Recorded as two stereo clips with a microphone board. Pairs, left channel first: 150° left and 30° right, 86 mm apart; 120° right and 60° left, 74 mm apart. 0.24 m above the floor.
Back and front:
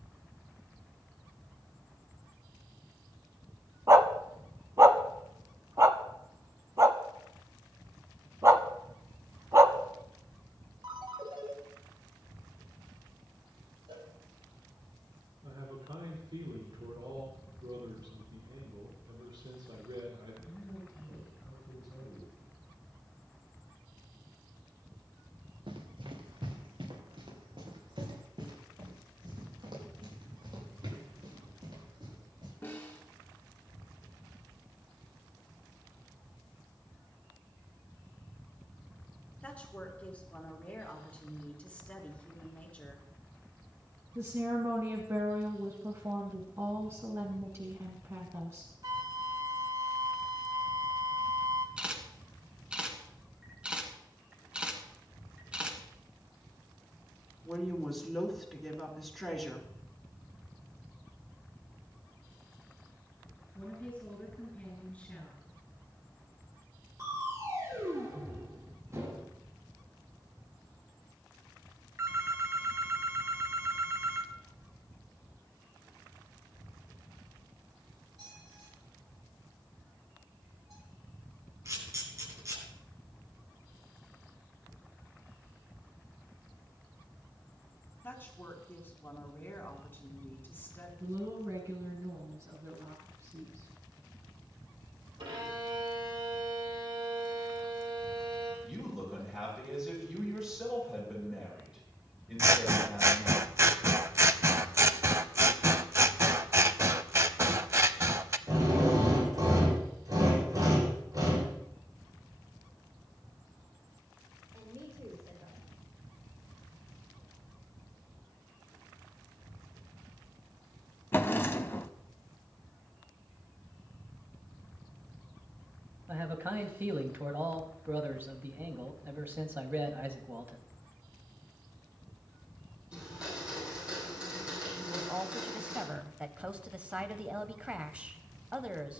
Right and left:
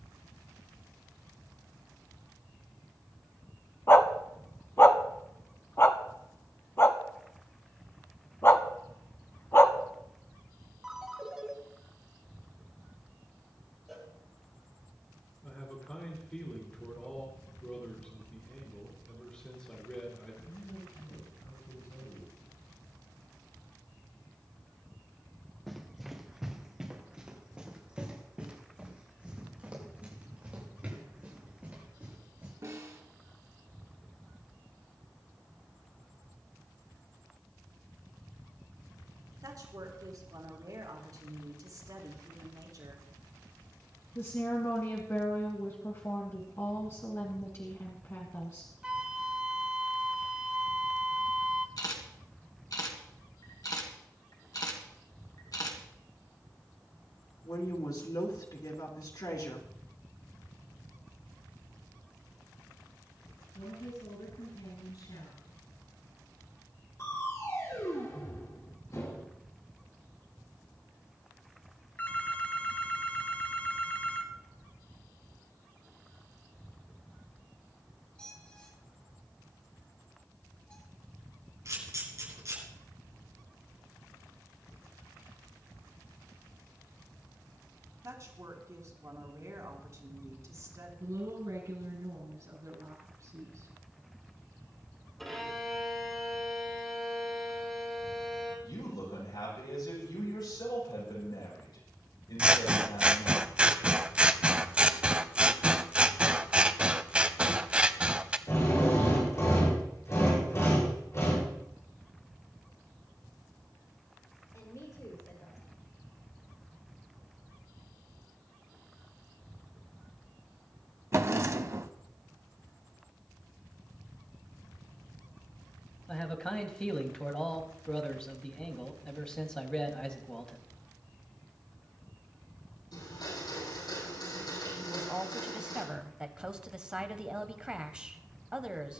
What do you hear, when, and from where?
3.9 s a dog barking: 75° right, 0.8 m
10.8 s a ringtone: 20° right, 1.5 m
13.9 s a cowbell: 25° right, 6.5 m
15.4 s a man speaking: 45° right, 4 m
20.4 s a man speaking: 120° right, 5.5 m
25.7 s running footsteps: 30° right, 2 m; by 32.5 s 10° right, 8.5 m
32.6 s a snare drum: 90° left, 3 m
39.4 s a woman speaking: 75° left, 3.5 m
44.1 s a woman speaking: 75° right, 2.0 m
48.8 s a flute: 15° right, 1.2 m
51.8 s a camera shutter: 105° right, 2 m
57.5 s a woman speaking: 120° right, 3 m
63.5 s a woman speaking: 135° right, 9.5 m
67.0 s crushing: 80° right, 3.5 m
72.0 s a phone ringing: 70° right, 1.1 m
78.2 s a squeak: 45° right, 5.5 m
81.7 s a camera shutter: 20° left, 7.5 m
88.0 s a woman speaking: 90° left, 2.5 m
91.0 s a woman speaking: 20° left, 8.5 m
95.2 s a violin: 35° right, 3.5 m
98.7 s a man speaking: 115° right, 8 m
102.4 s scissors: 5° right, 0.5 m
108.5 s a drill: 75° right, 7.5 m
114.5 s a woman speaking: 80° right, 5.5 m
121.1 s a drawer: 95° left, 0.6 m
126.1 s a man speaking: 55° right, 1.5 m
132.9 s a blender: 110° right, 10 m
134.8 s a woman speaking: 10° left, 0.9 m